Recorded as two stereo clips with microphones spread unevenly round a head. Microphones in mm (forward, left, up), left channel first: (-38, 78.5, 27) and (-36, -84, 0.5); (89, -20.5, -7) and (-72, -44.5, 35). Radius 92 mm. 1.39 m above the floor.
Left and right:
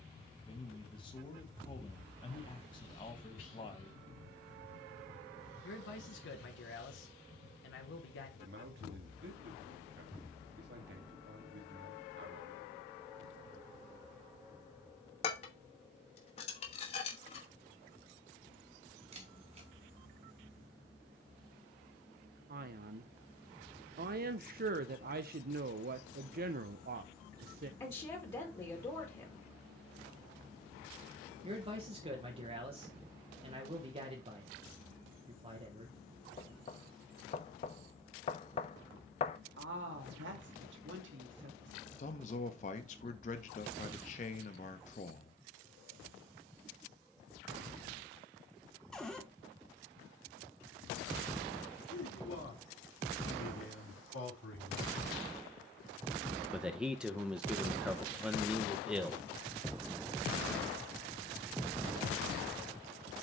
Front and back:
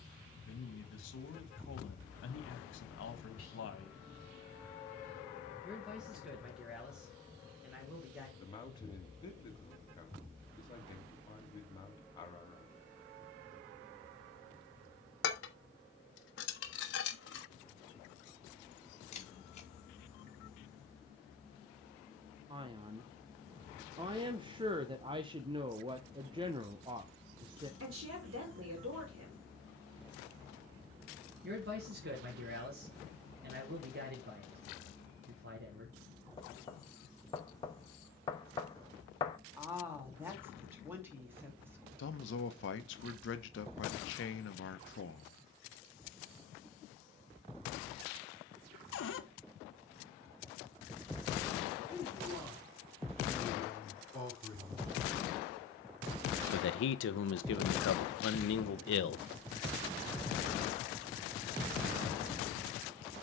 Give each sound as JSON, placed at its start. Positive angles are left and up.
{"t": 0.5, "sound": "a man speaking", "azimuth_deg": 25, "distance_m": 1.4}
{"t": 3.4, "sound": "whispering", "azimuth_deg": 85, "distance_m": 3.0}
{"t": 5.6, "sound": "a man speaking", "azimuth_deg": 100, "distance_m": 1.5}
{"t": 8.4, "sound": "a man speaking", "azimuth_deg": -55, "distance_m": 2.5}
{"t": 15.2, "sound": "dishes clattering", "azimuth_deg": 40, "distance_m": 1.1}
{"t": 19.1, "sound": "a camera shutter", "azimuth_deg": -35, "distance_m": 1.7}
{"t": 22.5, "sound": "a man speaking", "azimuth_deg": -120, "distance_m": 0.6}
{"t": 27.8, "sound": "a woman speaking", "azimuth_deg": 155, "distance_m": 2.5}
{"t": 31.4, "sound": "a man speaking", "azimuth_deg": -145, "distance_m": 1.4}
{"t": 36.4, "sound": "knocking", "azimuth_deg": 85, "distance_m": 0.6}
{"t": 39.6, "sound": "a woman speaking", "azimuth_deg": -95, "distance_m": 2.5}
{"t": 42.0, "sound": "a man speaking", "azimuth_deg": 40, "distance_m": 1.0}
{"t": 48.9, "sound": "a cupboard door", "azimuth_deg": 5, "distance_m": 0.8}
{"t": 51.9, "sound": "a man speaking", "azimuth_deg": 85, "distance_m": 3.5}
{"t": 56.5, "sound": "a man speaking", "azimuth_deg": 0, "distance_m": 0.7}